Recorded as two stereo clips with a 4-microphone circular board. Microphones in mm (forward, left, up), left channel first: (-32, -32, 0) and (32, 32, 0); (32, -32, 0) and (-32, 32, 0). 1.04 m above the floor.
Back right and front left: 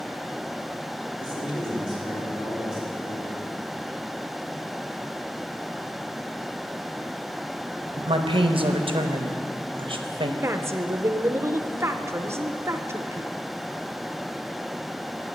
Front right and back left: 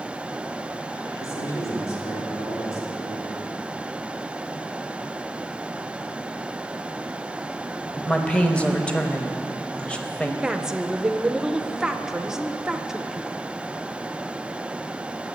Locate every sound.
1.2 s a man speaking: 100° right, 3.5 m
8.0 s a woman speaking: 30° left, 1.0 m
10.4 s a woman speaking: 60° left, 0.6 m